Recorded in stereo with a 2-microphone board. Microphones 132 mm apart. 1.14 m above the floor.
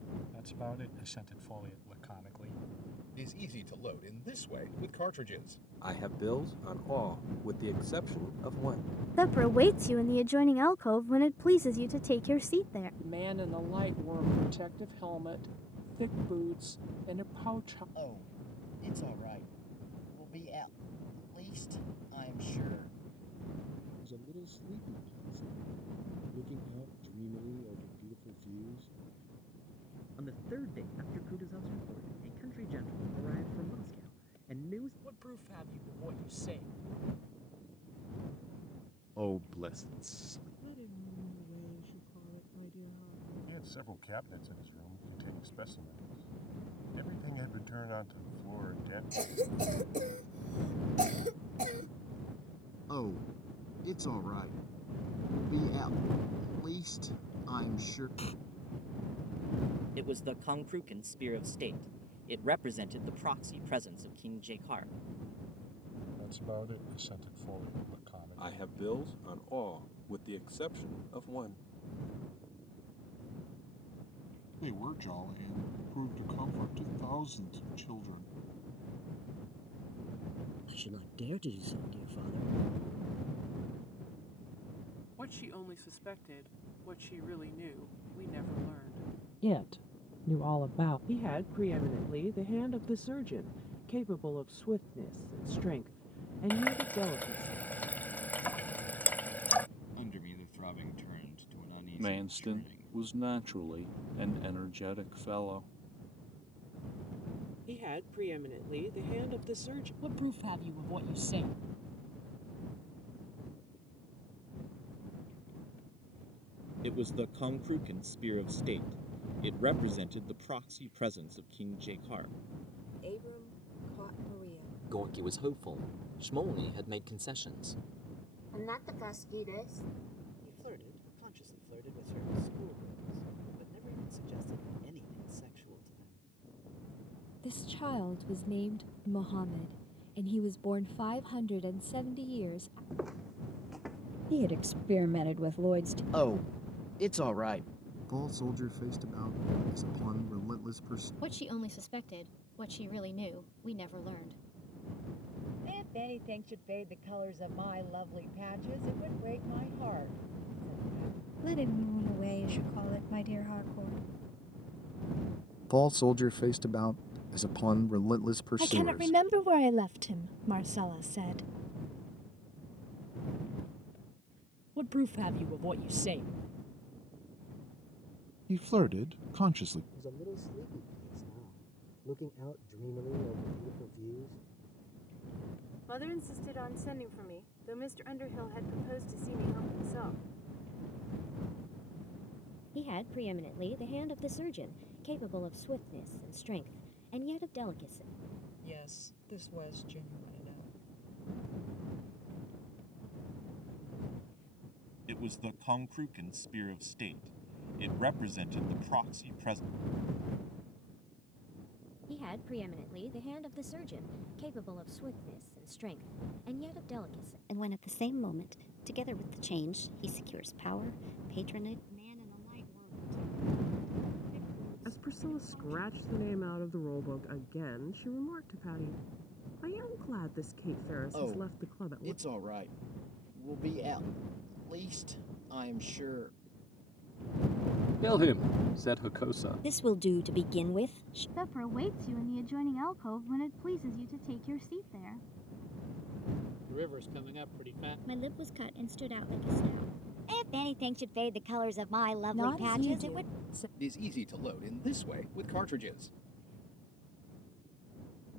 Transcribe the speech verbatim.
That's about it, assented Folliot laconically. Is easy to load in this way with cartridges. I have bills on all, with the exception of one. Supper awaits you in the adjoining alcove when it pleases you to take your seat there. Man in the light wore a protective helmet, thick boots, and a pouch. Oh, it's all right. We'll be out. At least, I'm sure. He was a little sleepy, Johnson, looking out dreamily over beautiful views. On the third day after Kutuzov's report, a country gentleman arrived from Moscow, and news... What proof have you of what you say? Oh, blessed sleep. What a new way you call it, my dear heart. He had several cabinets in his room containing specimens. Everything had been turned onto the floor and dead. Oh, it's all right. We'll be out. At least, I'm sure... It was the Kongkruken Spear of State. It represented the proxy presence of King Jekar. That's about it, assented Folliot laconically. I have bills on all, with the exception of one. They were jolly and proved a comfort to thousands of children. I should not dare to do so, dear father. What she only suspected, what she really knew, we never learned. Yet, knew all about. He had preeminently the hand of the surgeon, capable of swiftness and strength, and yet of delicacy. Under me, the throbbing turned to an uneasy Manston churning. Was naturally an energetic fellow. He had preeminently the hand of the surgeon. What proof have you of what you say? It was the Kongkruken Spear of State. It represented the proxy presence of King Jekar. Abram caught Maria. Gorky was hopeful. Smolny had made concessions. I'm not the prosecutors. He flirted, consciously flirted with certain schoolgirls, but never even suggested anything sexual to them. This child was named Muhammad, and he was born five hundred seventy years. He had experimented with Lloyd's... T oh, it's all right. Paul Soldier faced about his upon relentless pursuit. What she only suspected, what she really knew, we never learned. If anything should fade the colors of my lovely patches, it would break my heart. Let it moon away, as you call it, my dear Harcourt. Paul Soldier faced about as upon relentless pursuers. I cannot remember where I left him, Marcella said. What proof have you of what you say? He flirted, consciously. It was a little sleepy place now, looking out dreamily over beautiful views. Mother insisted on sending for me, though Mister Underhill had proposed to see me home himself. He had preeminently the hand of the surgeon, capable of swiftness and strength, and yet of delicacy. Yes, this was genuine enough. It was the Kongkruken Spear of State. It represented the proxy present. He had preeminently the hand of the surgeon, capable of swiftness and strength, and yet of delicacy. And when at the same moment, together with the change, he secures power, patronage, man in the light world. As Priscilla scratched the name out of the rollbook again, she remarked to Patty, I am glad this Kate Ferris oh, has left the club at once. It's all right. We'll be out. At least, I'm sure. Kill him, said Hokosa. This will do to begin with. Supper awaits you in the adjoining alcove when it pleases you to take your seat there. The river's coming up pretty fast. My lip was cut and stood out like a snout. If anything should fade the colors of my lovely Not patches, it would... It is easy to load in this way with cartridges.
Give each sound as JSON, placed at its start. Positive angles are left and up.
{"t": 0.3, "sound": "a man speaking", "side_deg": 5}
{"t": 3.1, "sound": "a man speaking", "side_deg": 85}
{"t": 5.8, "sound": "a man speaking", "side_deg": 30}
{"t": 9.2, "sound": "a woman speaking", "side_deg": 20}
{"t": 13.0, "sound": "a woman speaking", "side_deg": -40}
{"t": 17.9, "sound": "a man speaking", "side_deg": 85}
{"t": 24.0, "sound": "a man speaking", "side_deg": -50}
{"t": 30.2, "sound": "a man speaking", "side_deg": 0}
{"t": 35.0, "sound": "a woman speaking", "side_deg": 0}
{"t": 39.2, "sound": "a man speaking", "side_deg": -5}
{"t": 40.6, "sound": "a woman speaking", "side_deg": 50}
{"t": 43.5, "sound": "a man speaking", "side_deg": 35}
{"t": 49.1, "sound": "a cough", "side_deg": -70}
{"t": 52.9, "sound": "a man speaking", "side_deg": 30}
{"t": 58.2, "sound": "tearing paper", "side_deg": 50}
{"t": 60.0, "sound": "a man speaking", "side_deg": -75}
{"t": 66.2, "sound": "a man speaking", "side_deg": -45}
{"t": 68.4, "sound": "a man speaking", "side_deg": 40}
{"t": 74.6, "sound": "a man speaking", "side_deg": 55}
{"t": 80.7, "sound": "a man speaking", "side_deg": -50}
{"t": 85.2, "sound": "a woman speaking", "side_deg": 20}
{"t": 89.4, "sound": "a woman speaking", "side_deg": 45}
{"t": 91.1, "sound": "a woman speaking", "side_deg": 10}
{"t": 96.5, "sound": "a running tap", "side_deg": 15}
{"t": 100.0, "sound": "a man speaking", "side_deg": 75}
{"t": 102.0, "sound": "a man speaking", "side_deg": -50}
{"t": 107.7, "sound": "a woman speaking", "side_deg": -80}
{"t": 110.0, "sound": "a woman speaking", "side_deg": -50}
{"t": 116.8, "sound": "a man speaking", "side_deg": -55}
{"t": 123.0, "sound": "a woman speaking", "side_deg": 45}
{"t": 124.9, "sound": "a man speaking", "side_deg": -40}
{"t": 128.5, "sound": "a woman speaking", "side_deg": 25}
{"t": 130.4, "sound": "a man speaking", "side_deg": -80}
{"t": 137.4, "sound": "a woman speaking", "side_deg": 40}
{"t": 142.9, "sound": "footsteps", "side_deg": -5}
{"t": 144.3, "sound": "a woman speaking", "side_deg": -50}
{"t": 146.1, "sound": "a man speaking", "side_deg": 5}
{"t": 148.1, "sound": "a man speaking", "side_deg": -30}
{"t": 151.2, "sound": "a woman speaking", "side_deg": 50}
{"t": 155.7, "sound": "a woman speaking", "side_deg": -80}
{"t": 161.4, "sound": "a woman speaking", "side_deg": 85}
{"t": 165.7, "sound": "a man speaking", "side_deg": 35}
{"t": 168.6, "sound": "a woman speaking", "side_deg": -65}
{"t": 174.8, "sound": "a woman speaking", "side_deg": -65}
{"t": 178.5, "sound": "a man speaking", "side_deg": -50}
{"t": 179.9, "sound": "a man speaking", "side_deg": 25}
{"t": 185.9, "sound": "a woman speaking", "side_deg": 20}
{"t": 192.8, "sound": "a woman speaking", "side_deg": 55}
{"t": 198.6, "sound": "a woman speaking", "side_deg": 65}
{"t": 205.1, "sound": "a man speaking", "side_deg": -90}
{"t": 212.1, "sound": "a woman speaking", "side_deg": 0}
{"t": 217.5, "sound": "a woman speaking", "side_deg": 60}
{"t": 221.9, "sound": "a woman speaking", "side_deg": -60}
{"t": 224.8, "sound": "a woman speaking", "side_deg": 20}
{"t": 231.1, "sound": "a man speaking", "side_deg": -65}
{"t": 238.0, "sound": "a man speaking", "side_deg": 30}
{"t": 239.6, "sound": "a woman speaking", "side_deg": 50}
{"t": 241.4, "sound": "a woman speaking", "side_deg": 10}
{"t": 246.7, "sound": "a man speaking", "side_deg": -60}
{"t": 248.1, "sound": "a woman speaking", "side_deg": -50}
{"t": 250.3, "sound": "a woman speaking", "side_deg": -50}
{"t": 252.3, "sound": "a woman speaking", "side_deg": 35}
{"t": 253.8, "sound": "a man speaking", "side_deg": 70}